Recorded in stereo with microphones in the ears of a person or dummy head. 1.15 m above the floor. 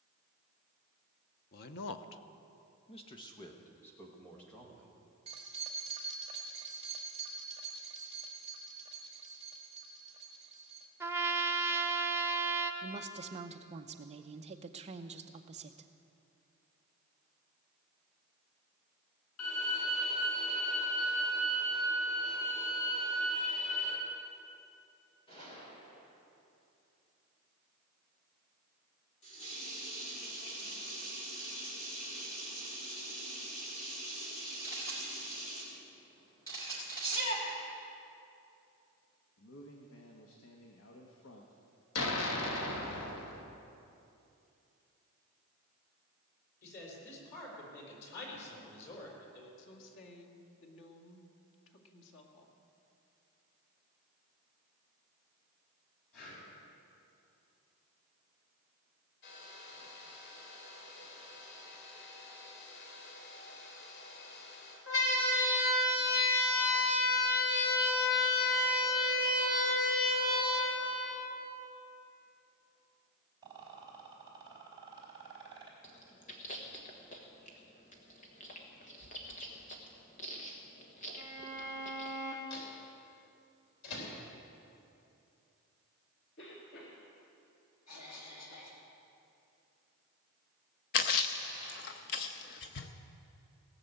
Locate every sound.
1.5 s a man speaking: 45° left (ahead or behind), 0.8 m; by 4.9 s 5° left (ahead or behind), 2.5 m
5.3 s keys jangling: 30° right (ahead or behind), 1.1 m
11.0 s a trumpet: 15° right (ahead or behind), 0.6 m
12.8 s a woman speaking: 35° right (ahead or behind), 0.6 m
19.4 s a violin: 75° left (ahead or behind), 6.5 m
25.3 s a gunshot: 35° left (ahead or behind), 2.5 m
29.2 s a running tap: 35° left (ahead or behind), 3 m
34.6 s a camera shutter: 20° left (ahead or behind), 4 m
37.0 s a shout: 35° left (ahead or behind), 3 m
39.4 s a man speaking: 70° left (ahead or behind), 1.1 m
42.0 s an explosion: 70° left (ahead or behind), 1.7 m
46.6 s a man speaking: 60° left (ahead or behind), 4.5 m
49.6 s a woman speaking: 70° left (ahead or behind), 1.9 m
56.1 s breathing: 75° left (ahead or behind), 4.5 m
59.2 s a hair dryer: 60° left (ahead or behind), 4 m
64.9 s a siren: 90° left, 6 m; by 70.6 s 65° left (ahead or behind), 4 m
73.4 s a rattle: 20° right (ahead or behind), 3.5 m
75.8 s chewing: 35° left (ahead or behind), 1.3 m
81.2 s a violin: 10° right (ahead or behind), 2 m
82.5 s a microwave: 80° left, 3.5 m
86.4 s a cough: 60° left (ahead or behind), 1.8 m
87.9 s a cough: 80° left, 4 m
90.9 s a splash: 50° left (ahead or behind), 0.7 m